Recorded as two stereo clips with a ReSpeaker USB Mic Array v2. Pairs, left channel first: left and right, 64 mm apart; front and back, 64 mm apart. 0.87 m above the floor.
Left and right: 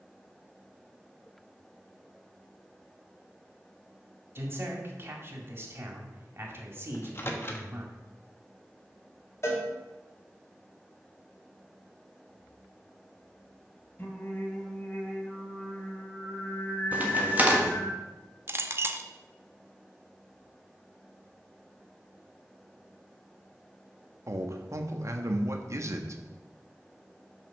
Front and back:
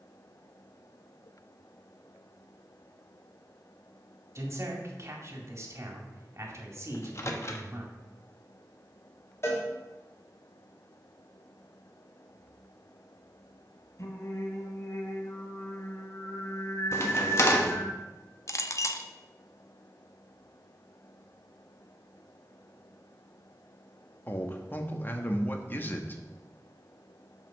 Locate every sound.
4.3 s a man speaking: 140° right, 1.9 m
6.9 s a microwave: 40° left, 1.0 m
9.4 s a cowbell: 45° left, 3 m
14.0 s singing: 30° left, 1.7 m
16.9 s a crack: 30° right, 1.3 m
18.5 s a clink: 40° right, 0.6 m
24.3 s a man speaking: 55° right, 1.1 m